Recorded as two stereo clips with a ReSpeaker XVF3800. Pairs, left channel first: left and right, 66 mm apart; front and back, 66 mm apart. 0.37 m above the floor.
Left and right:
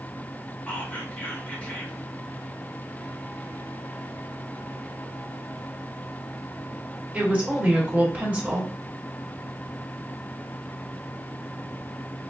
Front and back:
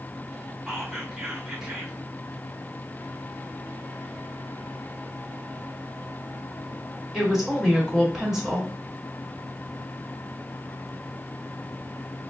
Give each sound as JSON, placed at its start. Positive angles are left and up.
{"t": 0.7, "sound": "whispering", "azimuth_deg": 105, "distance_m": 1.0}
{"t": 7.1, "sound": "a woman speaking", "azimuth_deg": -105, "distance_m": 1.3}